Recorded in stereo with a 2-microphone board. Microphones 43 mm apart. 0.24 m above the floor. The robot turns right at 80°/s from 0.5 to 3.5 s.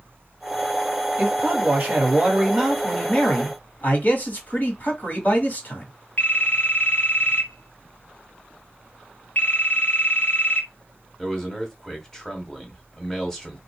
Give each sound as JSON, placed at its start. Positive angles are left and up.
{"t": 1.2, "sound": "a man speaking", "azimuth_deg": -115, "distance_m": 2.0}
{"t": 6.2, "sound": "a phone ringing", "side_deg": 45, "distance_m": 1.3}
{"t": 11.2, "sound": "a man speaking", "side_deg": 10, "distance_m": 1.4}